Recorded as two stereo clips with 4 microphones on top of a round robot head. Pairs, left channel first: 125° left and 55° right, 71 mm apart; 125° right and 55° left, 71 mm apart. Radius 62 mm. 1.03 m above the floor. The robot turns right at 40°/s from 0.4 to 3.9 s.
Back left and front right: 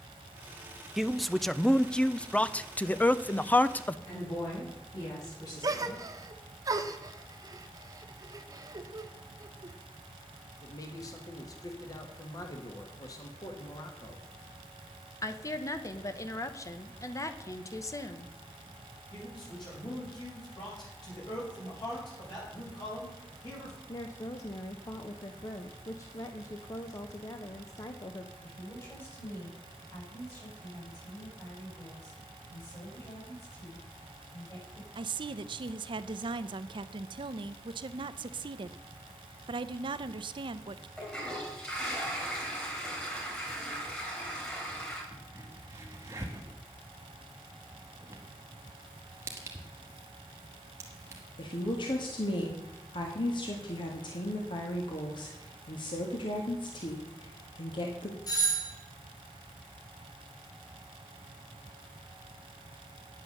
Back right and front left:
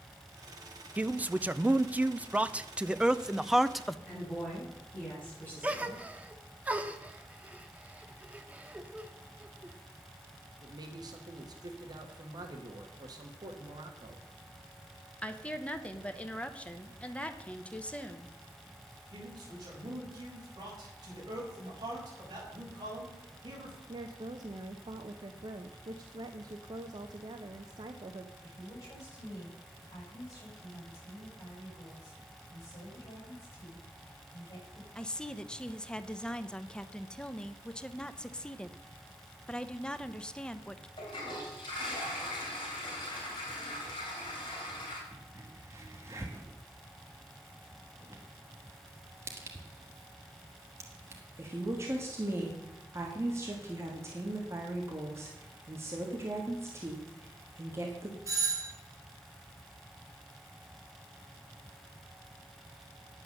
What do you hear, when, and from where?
1.0 s a man speaking: 25° left, 0.6 m; by 4.0 s 145° left, 0.6 m
4.1 s a woman speaking: 165° left, 6 m
5.6 s a gasp: 20° right, 1.0 m
10.6 s a man speaking: 85° left, 1.6 m
15.2 s a woman speaking: 160° left, 1.1 m
19.1 s a man speaking: 95° left, 5 m
23.9 s a woman speaking: 80° left, 0.8 m
28.4 s a woman speaking: straight behind, 6 m
35.0 s a woman speaking: 45° right, 0.6 m
41.0 s a toilet flushing: 160° right, 3.5 m
45.1 s a crack: straight ahead, 1.1 m
51.4 s a woman speaking: 110° left, 1.6 m
58.3 s a doorbell: 95° left, 2.5 m